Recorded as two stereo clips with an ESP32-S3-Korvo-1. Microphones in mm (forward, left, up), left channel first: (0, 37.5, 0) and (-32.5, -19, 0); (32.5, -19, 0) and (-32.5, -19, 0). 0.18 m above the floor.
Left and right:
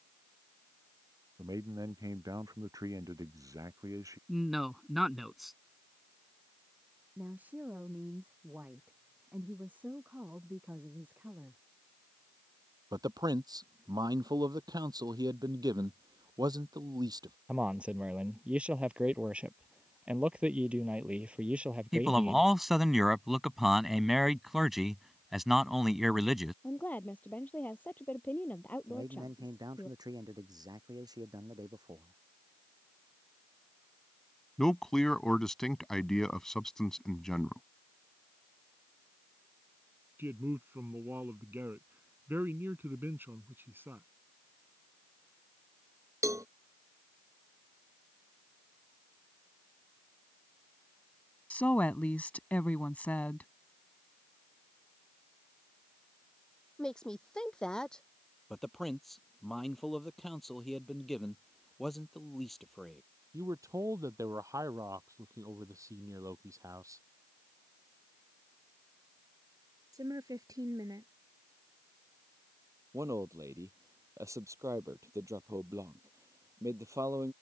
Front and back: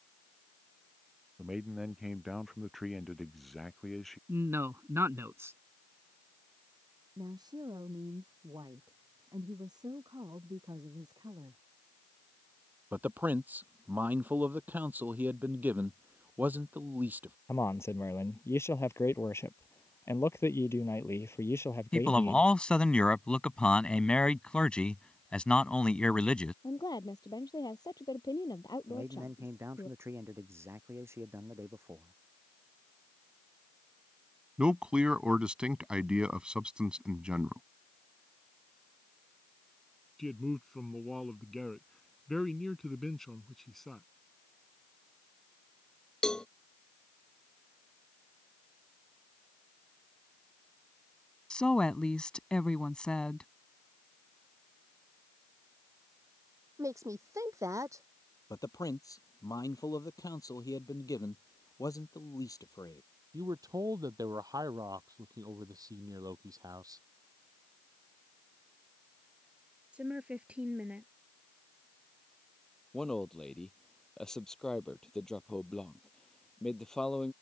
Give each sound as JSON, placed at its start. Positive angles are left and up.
{"t": 1.4, "sound": "a man speaking", "azimuth_deg": -95}
{"t": 4.3, "sound": "a man speaking", "azimuth_deg": 155}
{"t": 7.2, "sound": "a woman speaking", "azimuth_deg": 175}
{"t": 12.9, "sound": "a man speaking", "azimuth_deg": -115}
{"t": 17.5, "sound": "a man speaking", "azimuth_deg": -50}
{"t": 21.9, "sound": "a man speaking", "azimuth_deg": -40}
{"t": 26.6, "sound": "a woman speaking", "azimuth_deg": -5}
{"t": 28.9, "sound": "a man speaking", "azimuth_deg": -130}
{"t": 34.6, "sound": "a man speaking", "azimuth_deg": 130}
{"t": 40.2, "sound": "a man speaking", "azimuth_deg": -85}
{"t": 46.2, "sound": "a cowbell", "azimuth_deg": -80}
{"t": 51.5, "sound": "a woman speaking", "azimuth_deg": 50}
{"t": 56.8, "sound": "a woman speaking", "azimuth_deg": 140}
{"t": 58.5, "sound": "a man speaking", "azimuth_deg": -25}
{"t": 63.3, "sound": "a man speaking", "azimuth_deg": -155}
{"t": 69.9, "sound": "a woman speaking", "azimuth_deg": -110}
{"t": 72.9, "sound": "a man speaking", "azimuth_deg": -80}